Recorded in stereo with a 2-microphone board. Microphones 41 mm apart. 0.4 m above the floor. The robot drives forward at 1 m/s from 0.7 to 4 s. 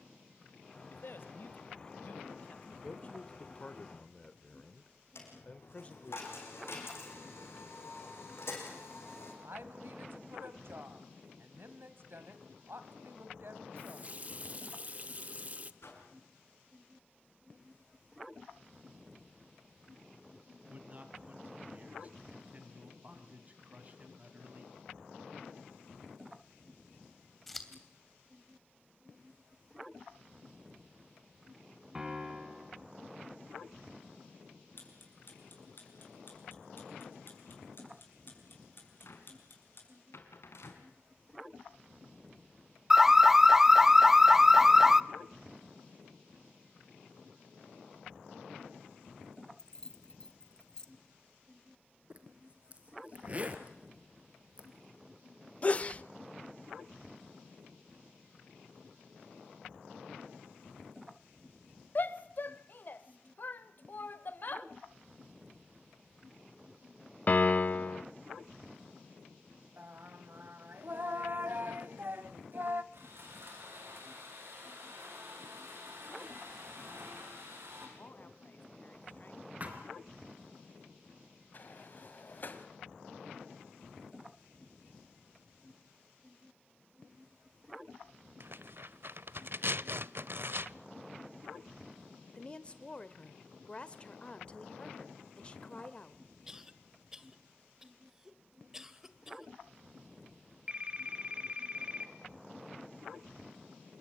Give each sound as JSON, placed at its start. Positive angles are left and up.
{"t": 0.9, "sound": "a man speaking", "side_deg": 60, "distance_m": 1.6}
{"t": 2.8, "sound": "a man speaking", "side_deg": 30, "distance_m": 1.3}
{"t": 5.2, "sound": "a dropped coin", "side_deg": 70, "distance_m": 7.0}
{"t": 9.4, "sound": "a woman speaking", "side_deg": -60, "distance_m": 2.5}
{"t": 13.8, "sound": "a running tap", "side_deg": -35, "distance_m": 0.9}
{"t": 15.8, "sound": "a whoosh", "side_deg": 65, "distance_m": 6.0}
{"t": 20.7, "sound": "a man speaking", "side_deg": -35, "distance_m": 3.0}
{"t": 27.5, "sound": "scissors", "side_deg": 5, "distance_m": 2.5}
{"t": 31.9, "sound": "a piano", "side_deg": -15, "distance_m": 3.0}
{"t": 34.8, "sound": "ticking", "side_deg": 55, "distance_m": 5.5}
{"t": 39.0, "sound": "a cupboard door", "side_deg": 75, "distance_m": 4.0}
{"t": 42.9, "sound": "an alarm", "side_deg": -10, "distance_m": 0.5}
{"t": 49.6, "sound": "keys jangling", "side_deg": 15, "distance_m": 0.9}
{"t": 52.1, "sound": "a zipper", "side_deg": -30, "distance_m": 2.0}
{"t": 55.6, "sound": "a sneeze", "side_deg": 30, "distance_m": 0.8}
{"t": 62.0, "sound": "a shout", "side_deg": 45, "distance_m": 1.1}
{"t": 67.3, "sound": "a piano", "side_deg": 40, "distance_m": 0.6}
{"t": 69.8, "sound": "singing", "side_deg": -50, "distance_m": 1.0}
{"t": 72.9, "sound": "sawing", "side_deg": -70, "distance_m": 8.0}
{"t": 78.0, "sound": "a woman speaking", "side_deg": 45, "distance_m": 3.0}
{"t": 79.6, "sound": "a thud", "side_deg": -35, "distance_m": 3.5}
{"t": 81.5, "sound": "a sliding door", "side_deg": 45, "distance_m": 2.0}
{"t": 88.4, "sound": "tearing paper", "side_deg": -60, "distance_m": 0.5}
{"t": 92.3, "sound": "a woman speaking", "side_deg": 25, "distance_m": 1.4}
{"t": 96.5, "sound": "a cough", "side_deg": -10, "distance_m": 1.5}
{"t": 100.7, "sound": "a phone ringing", "side_deg": -25, "distance_m": 1.8}